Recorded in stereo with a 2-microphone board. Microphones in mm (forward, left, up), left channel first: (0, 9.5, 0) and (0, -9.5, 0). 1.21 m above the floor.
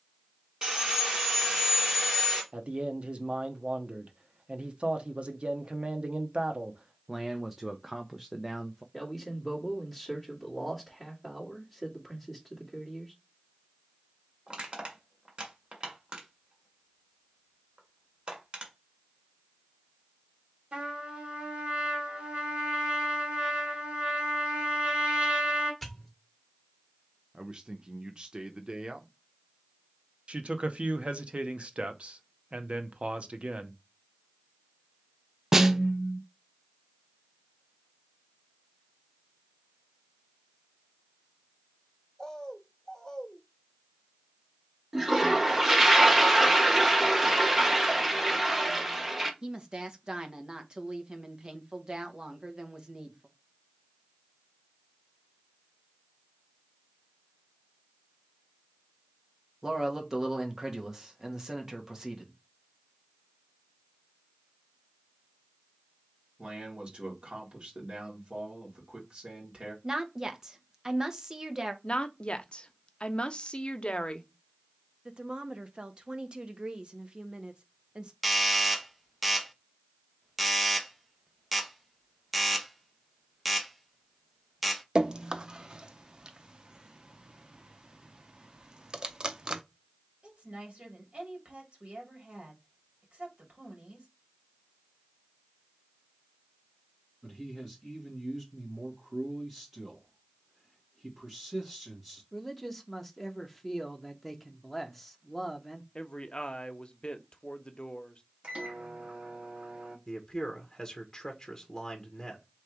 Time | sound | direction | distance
0.6 | sawing | 40° right (ahead or behind) | 2 m
2.5 | a man speaking | 65° right (ahead or behind) | 0.9 m
7.1 | a man speaking | 15° right (ahead or behind) | 0.5 m
8.9 | a man speaking | 20° right (ahead or behind) | 2.0 m
14.5 | crushing | 45° right (ahead or behind) | 1.7 m
20.7 | a trumpet | 75° right (ahead or behind) | 1.9 m
25.8 | a pop | centre (ahead or behind) | 1.5 m
27.3 | a man speaking | 40° right (ahead or behind) | 0.7 m
30.3 | a man speaking | 70° right (ahead or behind) | 0.7 m
35.5 | a snare drum | 20° right (ahead or behind) | 0.5 m
42.2 | a bird | 25° left (ahead or behind) | 1.0 m
44.9 | a toilet flushing | 20° right (ahead or behind) | 0.9 m
49.4 | a woman speaking | 45° right (ahead or behind) | 1.1 m
59.6 | a man speaking | 30° right (ahead or behind) | 1.3 m
66.4 | a man speaking | 55° right (ahead or behind) | 2.5 m
69.8 | a woman speaking | 35° right (ahead or behind) | 0.9 m
71.8 | a woman speaking | 55° left (ahead or behind) | 0.7 m
75.0 | a woman speaking | 50° right (ahead or behind) | 0.8 m
78.2 | a doorbell | 10° right (ahead or behind) | 0.7 m
85.0 | dripping | 40° right (ahead or behind) | 0.5 m
90.2 | a woman speaking | 65° right (ahead or behind) | 2.5 m
97.2 | a man speaking | 25° right (ahead or behind) | 1.7 m
102.3 | a man speaking | centre (ahead or behind) | 1.1 m
106.0 | a man speaking | 50° left (ahead or behind) | 0.7 m
108.4 | a microwave | 80° right | 1.6 m
110.1 | a man speaking | 15° left (ahead or behind) | 1.0 m